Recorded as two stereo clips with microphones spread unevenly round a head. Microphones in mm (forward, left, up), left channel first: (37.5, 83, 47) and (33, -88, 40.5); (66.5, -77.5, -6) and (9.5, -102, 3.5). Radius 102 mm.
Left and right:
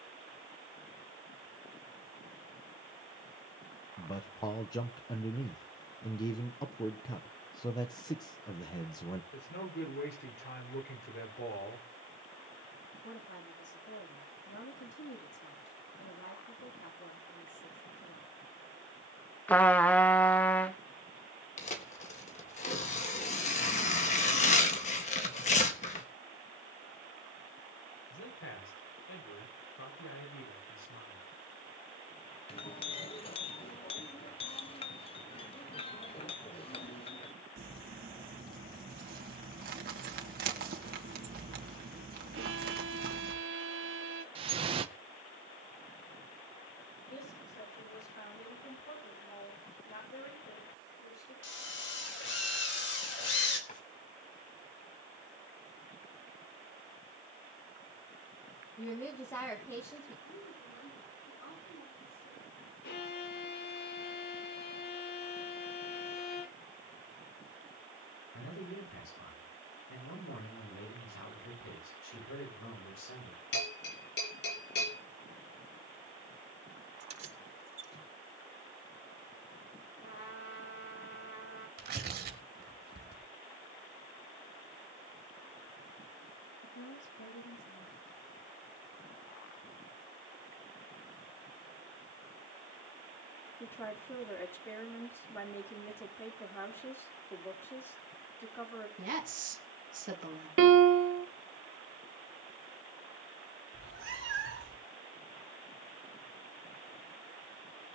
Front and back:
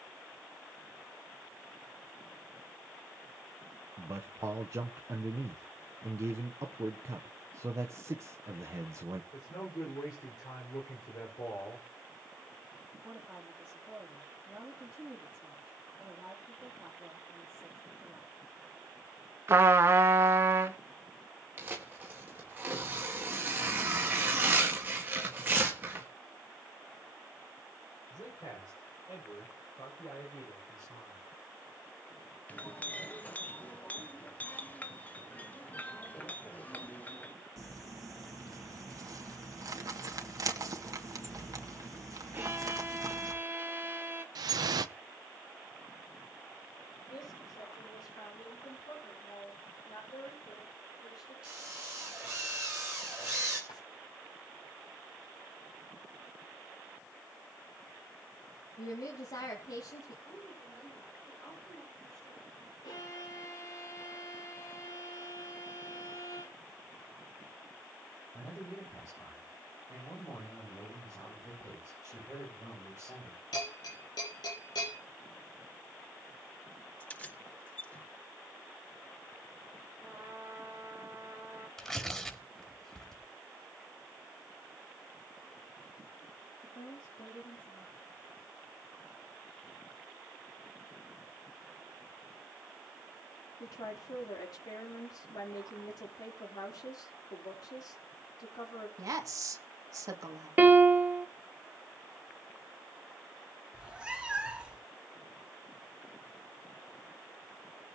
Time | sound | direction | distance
4.0 | a man speaking | 160° left | 0.8 m
9.3 | a man speaking | 65° left | 5 m
13.0 | a woman speaking | 120° left | 3 m
19.5 | a trumpet | 170° left | 0.6 m
21.6 | tearing paper | 140° left | 1.5 m
28.1 | a man speaking | 95° left | 6 m
32.5 | a clink | 85° left | 0.6 m
37.6 | crumpling | 135° right | 2.5 m
42.3 | a violin | 100° right | 1.9 m
44.4 | dripping | 155° right | 0.8 m
47.1 | a woman speaking | 55° left | 5.5 m
51.4 | a drill | 120° left | 3.5 m
53.7 | a drawer | 45° left | 7 m
58.8 | a woman speaking | 15° left | 2.5 m
60.2 | a woman speaking | 100° left | 6.5 m
62.8 | a violin | 65° left | 1.6 m
68.3 | a man speaking | 100° left | 7.5 m
73.5 | a bell | 70° left | 6 m
77.0 | keys jangling | 40° right | 5 m
80.0 | a trumpet | 125° left | 2.5 m
81.8 | tearing paper | 60° right | 4 m
86.6 | a woman speaking | 75° left | 3 m
93.6 | a woman speaking | 10° left | 4 m
99.0 | a woman speaking | 140° right | 2.5 m
100.6 | a piano | 95° right | 1.0 m
103.7 | a cat meowing | 85° right | 3 m